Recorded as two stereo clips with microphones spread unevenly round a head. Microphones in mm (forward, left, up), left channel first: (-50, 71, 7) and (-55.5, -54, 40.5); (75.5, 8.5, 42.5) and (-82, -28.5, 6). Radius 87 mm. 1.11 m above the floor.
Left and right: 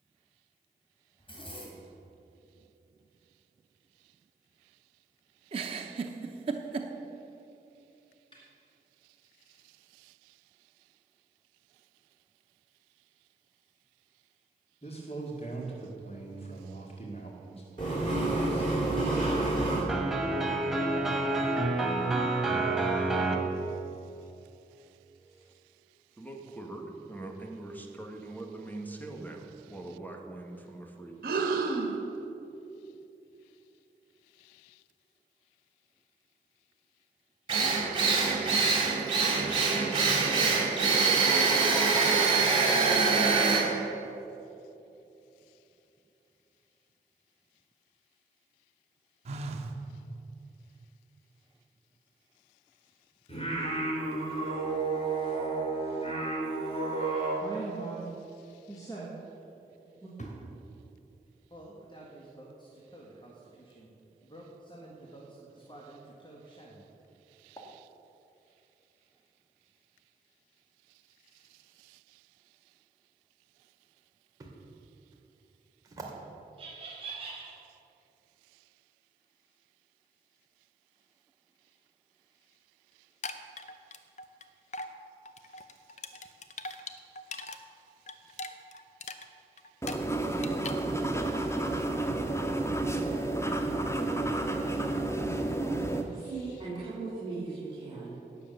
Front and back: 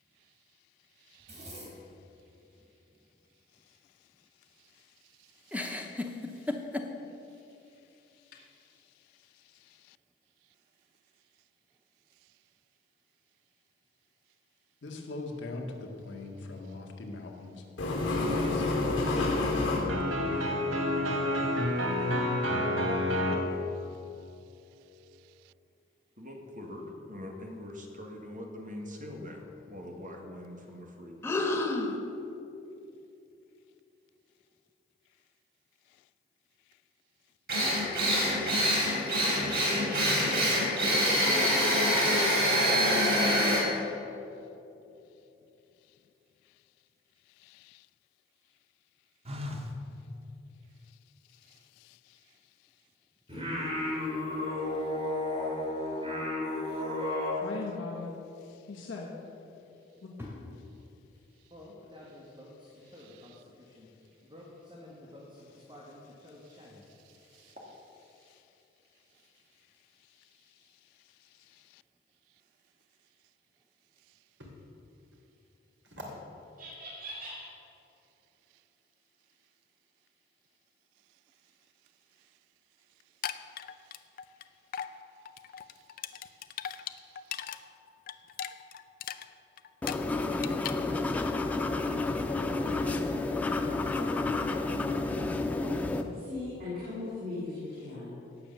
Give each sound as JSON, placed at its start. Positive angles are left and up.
{"t": 1.2, "sound": "a zipper", "azimuth_deg": 135, "distance_m": 3.0}
{"t": 5.5, "sound": "a giggle", "azimuth_deg": -75, "distance_m": 0.8}
{"t": 8.3, "sound": "a snare drum", "azimuth_deg": 15, "distance_m": 2.0}
{"t": 14.8, "sound": "a man speaking", "azimuth_deg": 35, "distance_m": 2.0}
{"t": 17.8, "sound": "writing", "azimuth_deg": 30, "distance_m": 4.0}
{"t": 19.9, "sound": "a piano", "azimuth_deg": -170, "distance_m": 1.8}
{"t": 26.2, "sound": "a man speaking", "azimuth_deg": 160, "distance_m": 1.8}
{"t": 31.2, "sound": "breathing", "azimuth_deg": -65, "distance_m": 1.3}
{"t": 37.5, "sound": "a drill", "azimuth_deg": -135, "distance_m": 4.0}
{"t": 49.2, "sound": "a phone buzzing", "azimuth_deg": -110, "distance_m": 1.1}
{"t": 53.3, "sound": "singing", "azimuth_deg": 130, "distance_m": 5.0}
{"t": 57.4, "sound": "a woman speaking", "azimuth_deg": 25, "distance_m": 1.8}
{"t": 60.2, "sound": "a thud", "azimuth_deg": 115, "distance_m": 2.5}
{"t": 61.5, "sound": "a man speaking", "azimuth_deg": 135, "distance_m": 1.9}
{"t": 67.6, "sound": "a pop", "azimuth_deg": 145, "distance_m": 2.0}
{"t": 74.4, "sound": "a thud", "azimuth_deg": -150, "distance_m": 2.5}
{"t": 76.6, "sound": "laughter", "azimuth_deg": -135, "distance_m": 5.0}
{"t": 83.2, "sound": "a chime", "azimuth_deg": 55, "distance_m": 0.6}
{"t": 89.8, "sound": "writing", "azimuth_deg": 5, "distance_m": 0.6}
{"t": 96.1, "sound": "a woman speaking", "azimuth_deg": -140, "distance_m": 4.5}